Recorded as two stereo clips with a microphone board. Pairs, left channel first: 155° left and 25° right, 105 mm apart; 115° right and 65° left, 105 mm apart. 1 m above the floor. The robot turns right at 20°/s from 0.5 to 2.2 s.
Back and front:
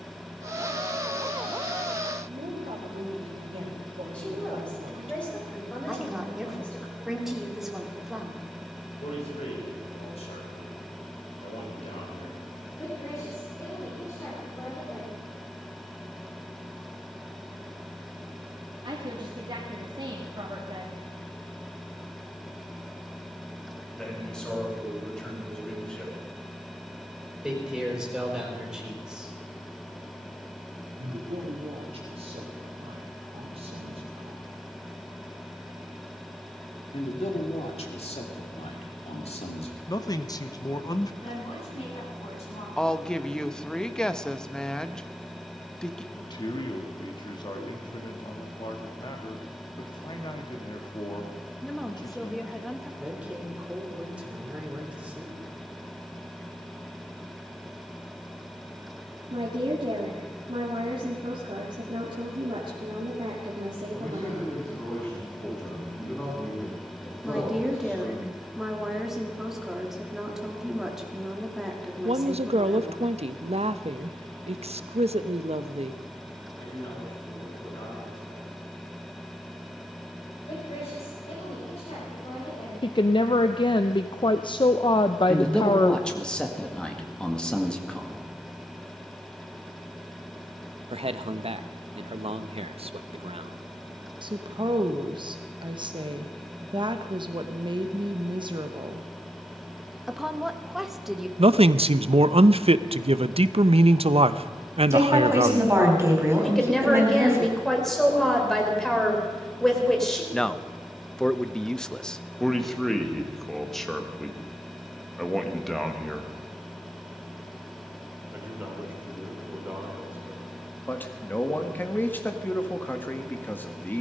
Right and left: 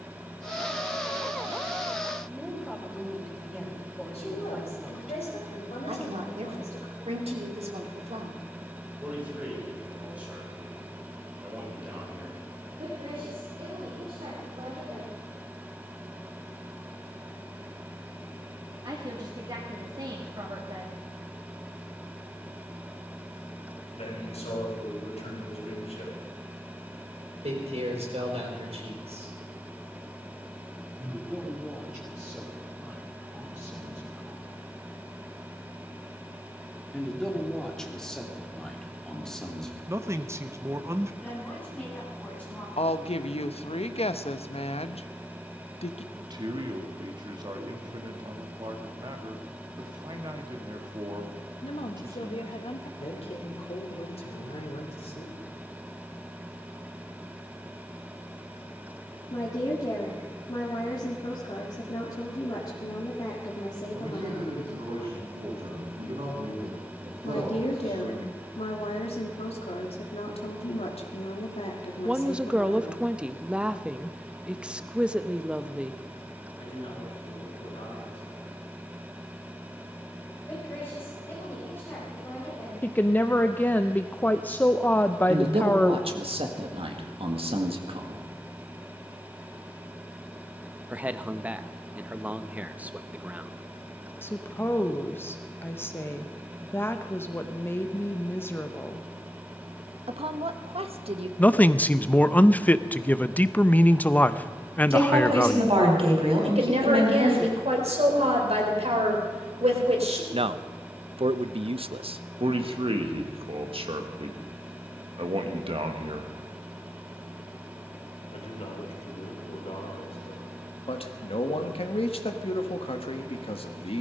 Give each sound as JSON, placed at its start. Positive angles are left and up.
{"t": 2.3, "sound": "a woman speaking", "azimuth_deg": -25, "distance_m": 4.0}
{"t": 4.1, "sound": "a woman speaking", "azimuth_deg": -125, "distance_m": 5.5}
{"t": 5.9, "sound": "a woman speaking", "azimuth_deg": 65, "distance_m": 2.5}
{"t": 9.0, "sound": "a man speaking", "azimuth_deg": 145, "distance_m": 4.0}
{"t": 12.8, "sound": "a woman speaking", "azimuth_deg": 100, "distance_m": 4.0}
{"t": 18.8, "sound": "a woman speaking", "azimuth_deg": 20, "distance_m": 2.0}
{"t": 23.9, "sound": "a man speaking", "azimuth_deg": -120, "distance_m": 5.0}
{"t": 27.4, "sound": "a man speaking", "azimuth_deg": 65, "distance_m": 4.5}
{"t": 31.0, "sound": "a man speaking", "azimuth_deg": -15, "distance_m": 3.0}
{"t": 36.9, "sound": "a man speaking", "azimuth_deg": 165, "distance_m": 2.5}
{"t": 39.9, "sound": "a man speaking", "azimuth_deg": 120, "distance_m": 0.9}
{"t": 41.2, "sound": "a woman speaking", "azimuth_deg": 170, "distance_m": 9.0}
{"t": 42.8, "sound": "a woman speaking", "azimuth_deg": -120, "distance_m": 0.8}
{"t": 46.1, "sound": "a man speaking", "azimuth_deg": 115, "distance_m": 1.9}
{"t": 51.6, "sound": "a woman speaking", "azimuth_deg": -115, "distance_m": 1.8}
{"t": 53.0, "sound": "a man speaking", "azimuth_deg": -100, "distance_m": 3.0}
{"t": 59.3, "sound": "a woman speaking", "azimuth_deg": -60, "distance_m": 2.0}
{"t": 63.9, "sound": "a man speaking", "azimuth_deg": 85, "distance_m": 6.5}
{"t": 67.2, "sound": "a woman speaking", "azimuth_deg": -110, "distance_m": 2.5}
{"t": 72.0, "sound": "a woman speaking", "azimuth_deg": -15, "distance_m": 0.7}
{"t": 76.6, "sound": "a man speaking", "azimuth_deg": -150, "distance_m": 9.5}
{"t": 80.5, "sound": "a woman speaking", "azimuth_deg": 180, "distance_m": 5.5}
{"t": 82.8, "sound": "a woman speaking", "azimuth_deg": 180, "distance_m": 0.5}
{"t": 85.3, "sound": "a man speaking", "azimuth_deg": 75, "distance_m": 1.8}
{"t": 90.9, "sound": "a man speaking", "azimuth_deg": -10, "distance_m": 0.8}
{"t": 94.2, "sound": "a woman speaking", "azimuth_deg": -50, "distance_m": 1.2}
{"t": 100.1, "sound": "a woman speaking", "azimuth_deg": 65, "distance_m": 1.0}
{"t": 101.4, "sound": "a man speaking", "azimuth_deg": -40, "distance_m": 0.5}
{"t": 104.9, "sound": "a woman speaking", "azimuth_deg": 40, "distance_m": 4.0}
{"t": 106.4, "sound": "a woman speaking", "azimuth_deg": 70, "distance_m": 3.5}
{"t": 110.3, "sound": "a man speaking", "azimuth_deg": 75, "distance_m": 0.6}
{"t": 112.4, "sound": "a man speaking", "azimuth_deg": 70, "distance_m": 1.6}
{"t": 118.3, "sound": "a man speaking", "azimuth_deg": -95, "distance_m": 3.5}
{"t": 120.9, "sound": "a man speaking", "azimuth_deg": -130, "distance_m": 1.4}